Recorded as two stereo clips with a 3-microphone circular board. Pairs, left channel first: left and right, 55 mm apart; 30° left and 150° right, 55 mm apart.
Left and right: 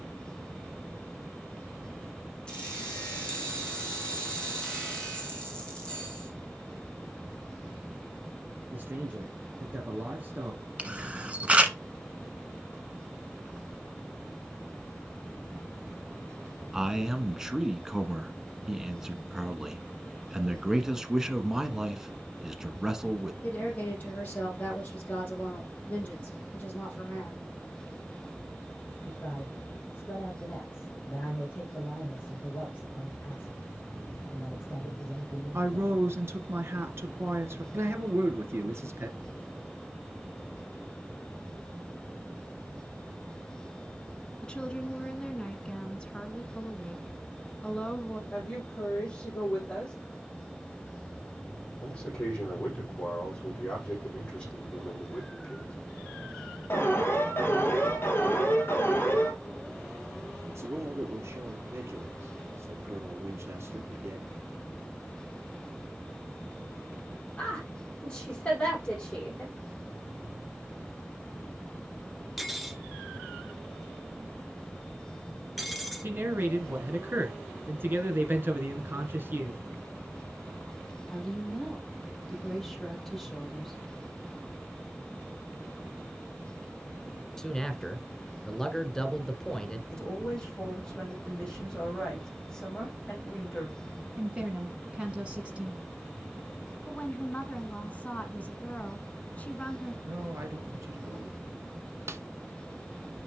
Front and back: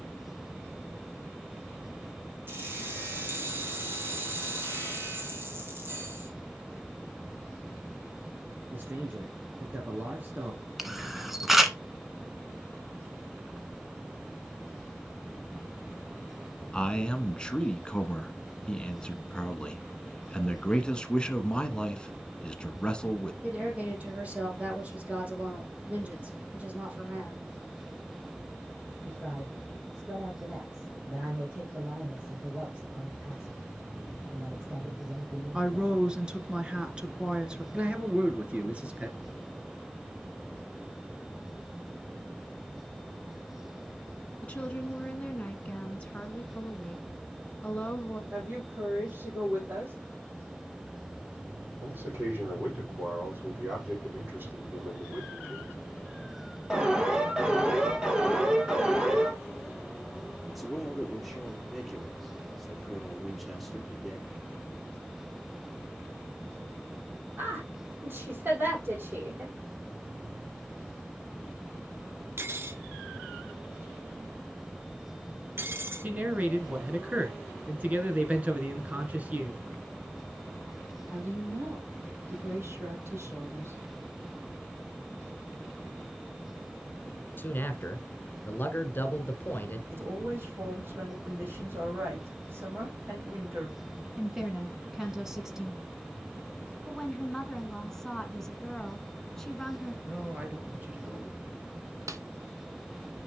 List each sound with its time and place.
2.5 s keys jangling: 160° left, 5 m
8.7 s a man speaking: 125° right, 1.5 m
10.8 s a camera shutter: 70° right, 1.4 m
16.7 s a man speaking: 20° right, 1.2 m
23.4 s a woman speaking: 150° left, 5 m
29.0 s a man speaking: 145° left, 4 m
35.5 s a woman speaking: 80° right, 1.8 m
37.7 s a man speaking: 90° right, 2.5 m
44.4 s a woman speaking: 45° left, 1.1 m
48.3 s a woman speaking: 160° left, 6.5 m
51.8 s a man speaking: 160° left, 6.5 m
56.7 s an alarm: 135° left, 2 m
60.5 s a man speaking: 60° right, 3 m
67.4 s a woman speaking: 155° left, 7 m
72.4 s cutlery clinking: straight behind, 1.3 m
76.0 s a man speaking: 105° right, 1.9 m
81.1 s a woman speaking: 175° left, 4 m
87.4 s a man speaking: 15° left, 1.5 m
89.9 s a woman speaking: 165° left, 6 m
94.2 s a woman speaking: 85° right, 1.5 m
96.9 s a woman speaking: 105° left, 1.3 m
100.0 s a man speaking: 90° right, 3 m
102.1 s a snare drum: 130° right, 0.9 m